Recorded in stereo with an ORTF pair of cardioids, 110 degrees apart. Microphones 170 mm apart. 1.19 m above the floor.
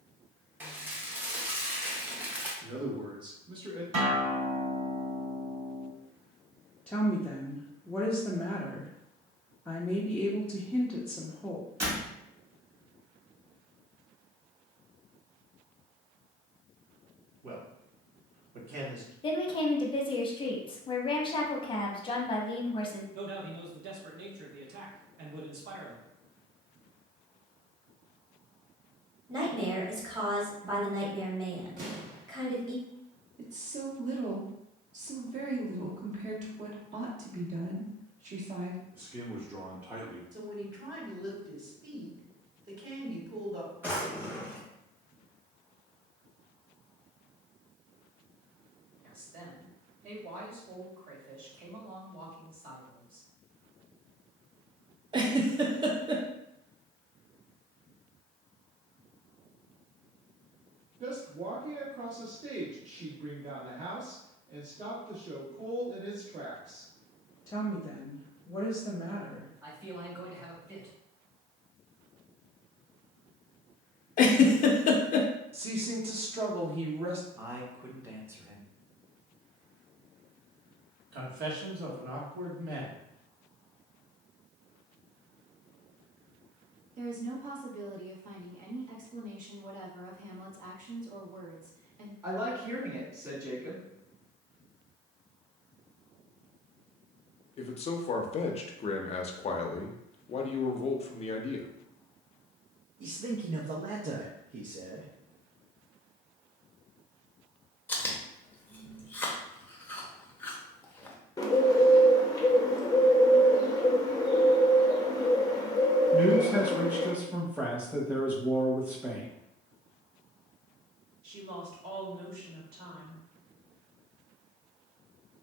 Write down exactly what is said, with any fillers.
In other words, Mister Ed... Tell me then, what is the matter? I may be able to hint at some hope. Well, what Ken is... Then we came into busier streets, where ramshackle cabs drawn by lean horses... No doubt he knows the desperate nature of the attack, and would inspire them. Nightmare is caused by the nightmare man. Kind of e- It's so little, so very little compared to what ought to be done, she sighed. The skin was drawn tightly. So when he tried to lift his feet, the candy pulled up. Just then, a wise old crayfish came along walking sideways. Just walking across a stage, she'd bring down the house and stop the show cold in its tracks. Tell me then, what is the matter? I feel I'm going to have a fit. Ceasing to struggle, he rest. I couldn't answer him. Confessions of an Awkward Man. There is no possibility of finding any explanation whatever of Hamlet's actions or words, and I like hearing it, said Jacob. If it's so far-fetched, Graham asked quietly, why do you revolt from the idea? He's thinking of the latter, he said. News has reached us from France that there is war with Spain. She lost all notion of time.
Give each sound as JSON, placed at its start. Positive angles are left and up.
{"t": 0.6, "sound": "dishes clattering", "azimuth_deg": -10, "distance_m": 0.8}
{"t": 2.6, "sound": "a man speaking", "azimuth_deg": -25, "distance_m": 1.2}
{"t": 3.9, "sound": "a guitar", "azimuth_deg": -40, "distance_m": 1.6}
{"t": 6.9, "sound": "a woman speaking", "azimuth_deg": 5, "distance_m": 0.5}
{"t": 11.8, "sound": "a door slam", "azimuth_deg": -15, "distance_m": 1.4}
{"t": 17.4, "sound": "a man speaking", "azimuth_deg": -65, "distance_m": 1.8}
{"t": 19.2, "sound": "a woman speaking", "azimuth_deg": 30, "distance_m": 0.8}
{"t": 23.1, "sound": "a man speaking", "azimuth_deg": -65, "distance_m": 1.0}
{"t": 29.3, "sound": "a woman speaking", "azimuth_deg": -25, "distance_m": 1.5}
{"t": 31.8, "sound": "an explosion", "azimuth_deg": -55, "distance_m": 1.4}
{"t": 33.4, "sound": "a woman speaking", "azimuth_deg": -45, "distance_m": 1.2}
{"t": 38.9, "sound": "a man speaking", "azimuth_deg": -10, "distance_m": 0.7}
{"t": 40.3, "sound": "a woman speaking", "azimuth_deg": -20, "distance_m": 1.6}
{"t": 43.8, "sound": "a drawer", "azimuth_deg": -10, "distance_m": 1.1}
{"t": 49.0, "sound": "a woman speaking", "azimuth_deg": -55, "distance_m": 1.7}
{"t": 55.1, "sound": "a giggle", "azimuth_deg": -25, "distance_m": 0.6}
{"t": 61.0, "sound": "a woman speaking", "azimuth_deg": -40, "distance_m": 1.3}
{"t": 67.5, "sound": "a woman speaking", "azimuth_deg": 20, "distance_m": 0.7}
{"t": 69.6, "sound": "a man speaking", "azimuth_deg": -15, "distance_m": 1.3}
{"t": 74.2, "sound": "a giggle", "azimuth_deg": 50, "distance_m": 0.5}
{"t": 75.5, "sound": "a woman speaking", "azimuth_deg": -35, "distance_m": 1.0}
{"t": 77.4, "sound": "a man speaking", "azimuth_deg": -15, "distance_m": 0.8}
{"t": 81.1, "sound": "a man speaking", "azimuth_deg": -70, "distance_m": 1.4}
{"t": 87.0, "sound": "a woman speaking", "azimuth_deg": -50, "distance_m": 1.0}
{"t": 92.2, "sound": "a woman speaking", "azimuth_deg": -20, "distance_m": 1.7}
{"t": 97.6, "sound": "a man speaking", "azimuth_deg": 40, "distance_m": 0.6}
{"t": 103.0, "sound": "a man speaking", "azimuth_deg": -50, "distance_m": 0.6}
{"t": 107.9, "sound": "chewing", "azimuth_deg": 10, "distance_m": 0.7}
{"t": 111.4, "sound": "a bird", "azimuth_deg": 20, "distance_m": 0.6}
{"t": 116.1, "sound": "a man speaking", "azimuth_deg": -10, "distance_m": 1.1}
{"t": 121.2, "sound": "a woman speaking", "azimuth_deg": -60, "distance_m": 1.7}